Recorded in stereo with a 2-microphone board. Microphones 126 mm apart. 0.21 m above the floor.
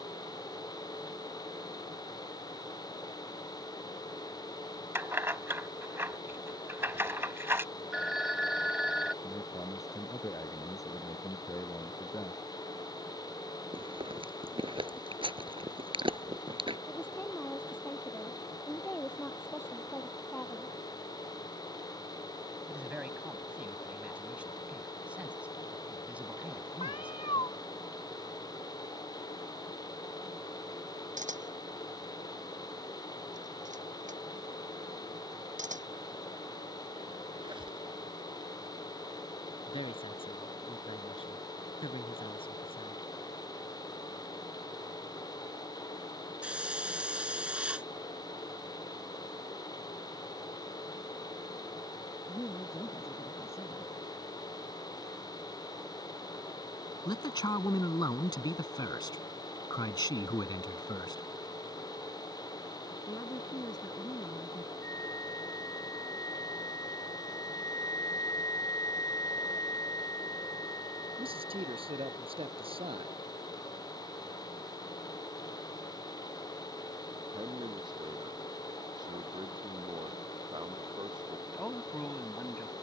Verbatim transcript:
They promised him other agonies that would make him pray long for death. It was ten miles to Spankadale, and the day was not especially pleasant for traveling. It is a very common thing for the imagination to pick up the senses of the visible hand of the invisible world. Very sightseeing, replied Marshall, covering his eyes with a sigh. You and I don't have anything to say. Let the charwoman alone to be the first, cried she who had entered first. The other fears that we are that Missus Teeter stood up and stepped aside. Ten minutes later, Sir Brigden Moore found the first victim. All cruel and one just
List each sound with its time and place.
5.0 s keys jangling: 20° right (ahead or behind)
7.9 s a phone ringing: 5° right (ahead or behind)
9.2 s a man speaking: 25° left (ahead or behind)
13.7 s chewing: 40° right (ahead or behind)
16.9 s a woman speaking: 15° left (ahead or behind)
22.7 s a man speaking: 10° right (ahead or behind)
26.8 s a cat meowing: 45° left (ahead or behind)
31.2 s a camera shutter: 70° right (ahead or behind)
37.4 s a squeak: 40° right (ahead or behind)
39.7 s a man speaking: 45° left (ahead or behind)
46.4 s a hiss: 10° right (ahead or behind)
52.3 s a woman speaking: 20° left (ahead or behind)
57.0 s a man speaking: 35° left (ahead or behind)
63.1 s a woman speaking: 30° left (ahead or behind)
64.8 s a flute: 85° right
71.2 s a man speaking: 45° right (ahead or behind)
77.3 s a man speaking: 35° right (ahead or behind)
81.5 s a man speaking: 10° left (ahead or behind)